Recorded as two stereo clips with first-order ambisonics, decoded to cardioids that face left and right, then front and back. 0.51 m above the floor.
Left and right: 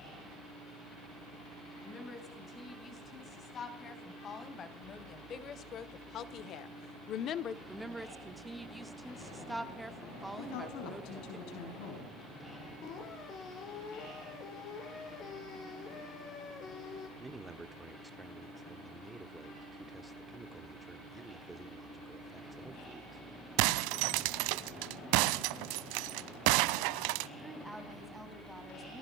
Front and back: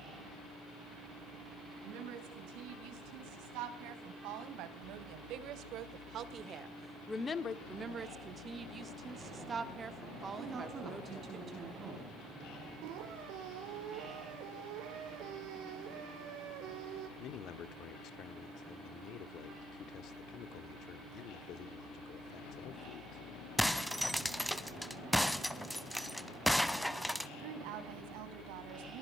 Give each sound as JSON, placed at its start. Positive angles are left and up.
{"t": 1.8, "sound": "a woman speaking", "azimuth_deg": 160, "distance_m": 6.0}
{"t": 7.7, "sound": "a woman speaking", "azimuth_deg": -170, "distance_m": 1.2}
{"t": 10.4, "sound": "a woman speaking", "azimuth_deg": 110, "distance_m": 6.0}
{"t": 12.8, "sound": "a squeak", "azimuth_deg": 145, "distance_m": 5.0}
{"t": 17.2, "sound": "a man speaking", "azimuth_deg": -10, "distance_m": 1.2}
{"t": 23.6, "sound": "breaking glass", "azimuth_deg": -90, "distance_m": 0.8}
{"t": 27.4, "sound": "a woman speaking", "azimuth_deg": 180, "distance_m": 3.0}